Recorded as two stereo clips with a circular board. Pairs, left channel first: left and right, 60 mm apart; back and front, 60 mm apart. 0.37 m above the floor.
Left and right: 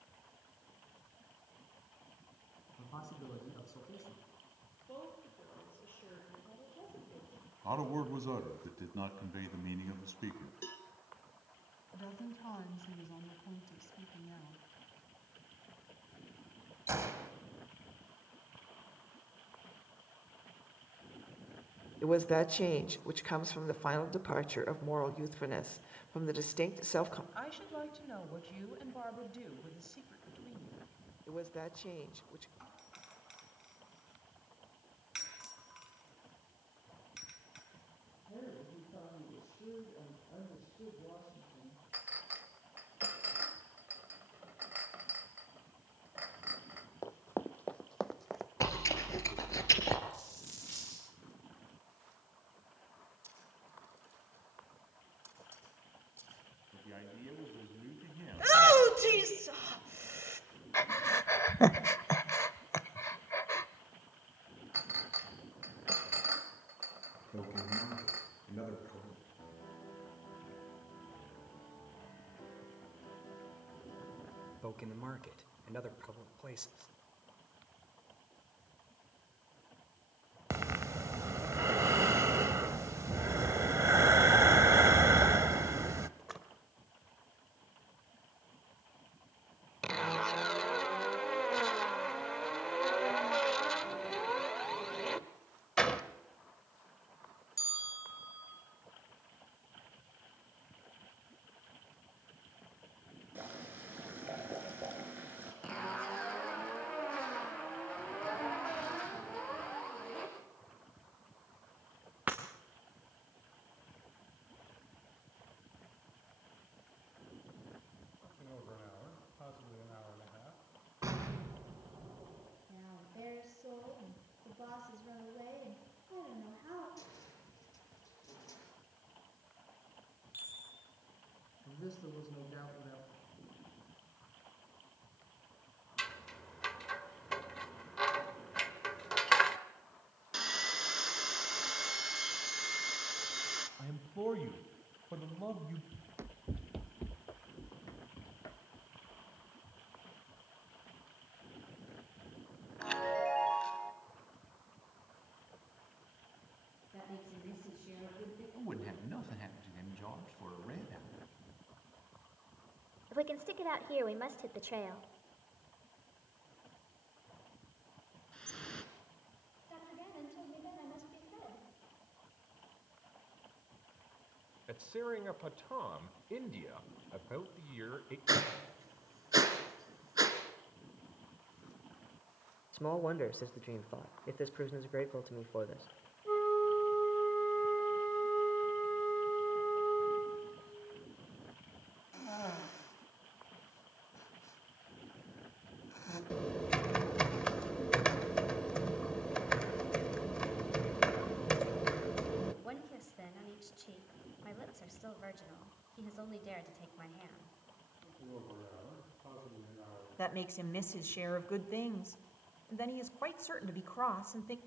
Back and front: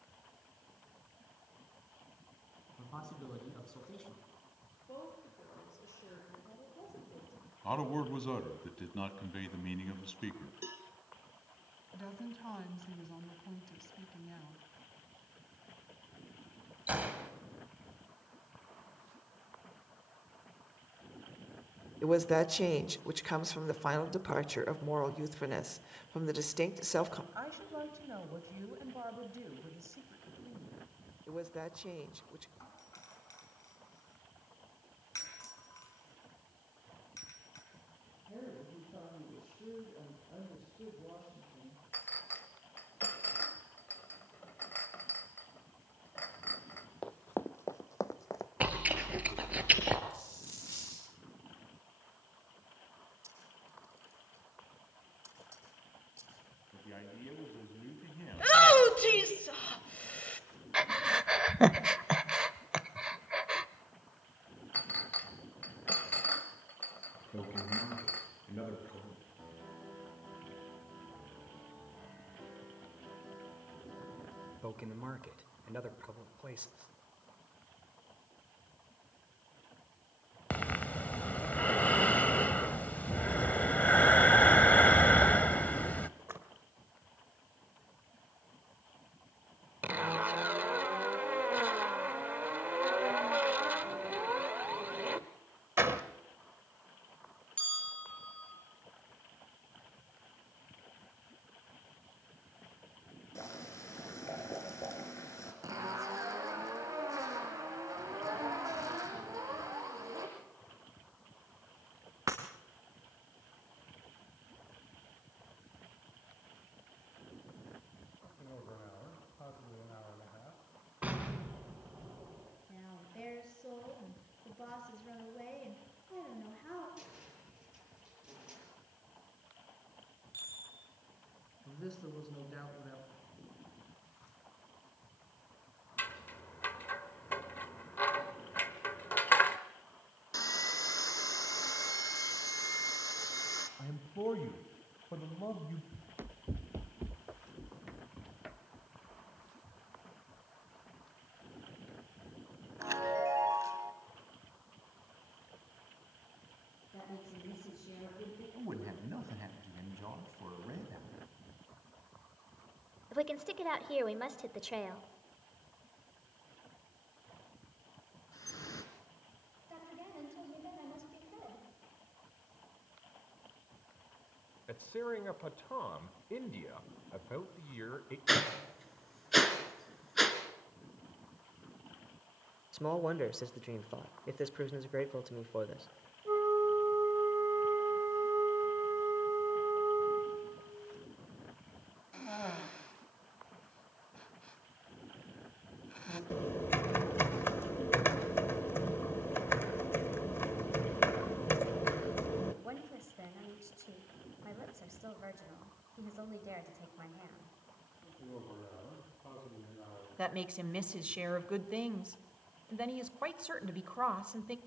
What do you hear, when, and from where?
2.8 s a man speaking: 100° left, 4.5 m
4.9 s a woman speaking: 145° left, 7.5 m
7.6 s a man speaking: 105° right, 2.0 m
10.6 s a cowbell: 40° left, 1.1 m
11.9 s a woman speaking: 95° left, 2 m
16.9 s a gunshot: 60° right, 2.5 m
22.0 s a woman speaking: 85° left, 1.0 m
27.3 s a woman speaking: 10° left, 2.5 m
31.3 s a woman speaking: 50° left, 0.9 m
32.6 s a doorbell: 170° right, 4.5 m
38.3 s a woman speaking: 95° left, 6 m
41.9 s a clink: 140° right, 1.1 m
47.0 s running footsteps: 110° left, 0.6 m; by 48.5 s 175° right, 0.9 m
48.6 s chewing: 65° left, 1.9 m
50.1 s a dropped coin: 150° left, 9 m
53.2 s a camera shutter: 40° right, 4.5 m
56.7 s a man speaking: 135° right, 3 m
58.3 s a shout: 120° right, 1.4 m
60.7 s breathing: 70° left, 0.5 m
64.7 s a clink: 130° right, 1.1 m
67.3 s a man speaking: 125° left, 7.5 m
69.4 s a piano: 95° left, 8 m
74.6 s a man speaking: 25° right, 1.3 m
80.5 s breathing: 120° right, 0.7 m
86.2 s a splash: 5° right, 1.5 m
89.8 s a zipper: 20° left, 0.9 m
95.8 s a door slam: 20° left, 1.2 m
97.6 s a bell: 105° left, 7.5 m
103.3 s boiling: 145° right, 4 m
105.6 s a zipper: 20° left, 5 m
112.3 s breaking glass: 25° right, 3 m
118.2 s a man speaking: 170° left, 2.5 m
121.0 s an explosion: 65° right, 4.5 m
122.7 s a woman speaking: 105° right, 6 m
127.0 s a cupboard door: 75° left, 9 m
130.3 s a chime: 145° right, 2.5 m
131.7 s a man speaking: 95° left, 4.5 m
136.0 s scissors: 165° left, 1.0 m
140.3 s sawing: 170° right, 1.4 m
143.8 s a man speaking: 175° left, 1.5 m
145.9 s running footsteps: 60° right, 1.1 m; by 152.4 s 95° left, 6.5 m
152.8 s a chime: 20° left, 1.7 m
156.9 s a woman speaking: 165° right, 6.5 m
158.6 s a man speaking: 15° left, 3 m
163.1 s a woman speaking: 80° right, 1.2 m
168.3 s dripping: 165° left, 2 m
169.7 s a woman speaking: 45° left, 8.5 m
174.7 s a man speaking: 145° right, 1.0 m
178.3 s a whoosh: 95° right, 1.9 m
182.7 s a man speaking: 70° left, 0.9 m
186.2 s a flute: 20° left, 1.4 m
192.1 s a cough: 110° left, 2.5 m
196.3 s typing on a keyboard: 160° left, 1.3 m
202.6 s a woman speaking: straight ahead, 2.5 m
208.0 s a man speaking: 130° right, 9 m
210.2 s a woman speaking: 65° left, 1.2 m